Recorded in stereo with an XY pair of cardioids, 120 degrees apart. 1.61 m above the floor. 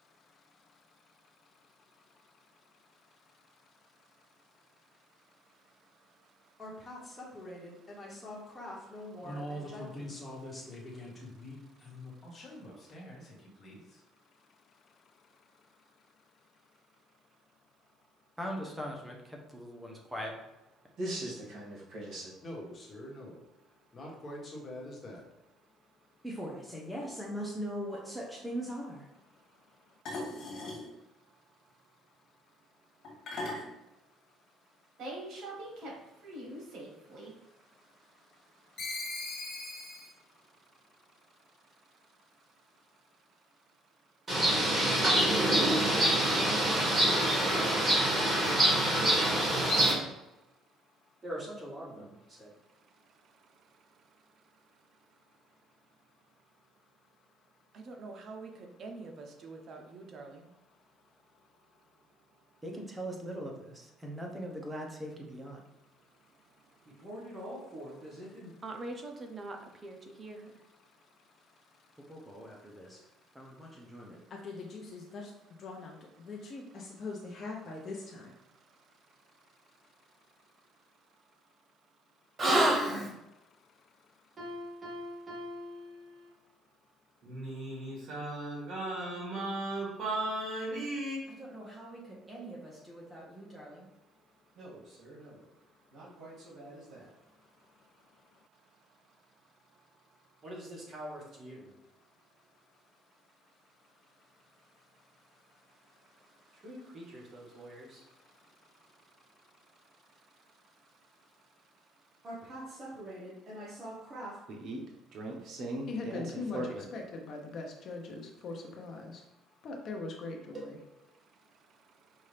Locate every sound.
6.6 s a woman speaking: 25° left, 1.5 m
9.2 s a man speaking: 15° left, 1.5 m
12.2 s a man speaking: 35° left, 1.7 m
18.4 s a man speaking: 5° right, 0.9 m
21.0 s a man speaking: 50° right, 2.5 m
22.4 s a man speaking: 30° left, 1.5 m
26.2 s a woman speaking: 5° left, 0.8 m
30.1 s dishes clattering: 60° left, 2.0 m
35.0 s a woman speaking: 60° right, 1.8 m
38.8 s a ringtone: 35° left, 1.6 m
44.3 s a bird: 20° right, 2.5 m
51.2 s a man speaking: 20° right, 2 m
57.7 s a woman speaking: 45° right, 0.7 m
62.6 s a man speaking: 10° right, 0.9 m
66.8 s a woman speaking: 30° right, 1.7 m
68.6 s a woman speaking: 25° right, 0.7 m
72.0 s a man speaking: 5° right, 0.7 m
74.3 s a woman speaking: 45° left, 0.7 m
76.7 s a woman speaking: 40° left, 1.0 m
82.4 s a gasp: 25° right, 1.0 m
84.4 s a piano: 30° right, 1.6 m
87.2 s singing: 45° right, 2 m
91.3 s a woman speaking: 10° right, 1.2 m
94.5 s a man speaking: 55° right, 2 m
100.4 s a man speaking: 30° right, 1.7 m
106.5 s a man speaking: 35° right, 1.5 m
112.2 s a woman speaking: 30° right, 1.3 m
114.5 s a man speaking: 50° right, 0.9 m
115.9 s a woman speaking: 55° left, 1.0 m
120.5 s a cowbell: 25° right, 0.8 m